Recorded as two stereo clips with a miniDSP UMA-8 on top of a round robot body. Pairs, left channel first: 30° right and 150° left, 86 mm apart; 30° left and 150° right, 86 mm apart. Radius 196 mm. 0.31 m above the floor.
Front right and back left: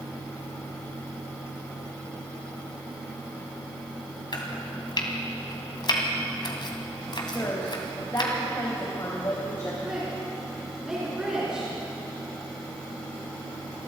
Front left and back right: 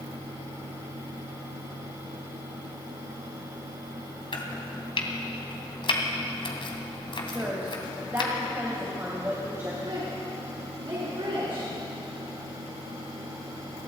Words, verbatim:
First, that depends upon what you just made. Make a bridge.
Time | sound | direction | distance
4.3 | chopping | 5° left | 2.5 m
7.2 | a woman speaking | 85° right | 3.5 m
9.8 | a woman speaking | 130° right | 6 m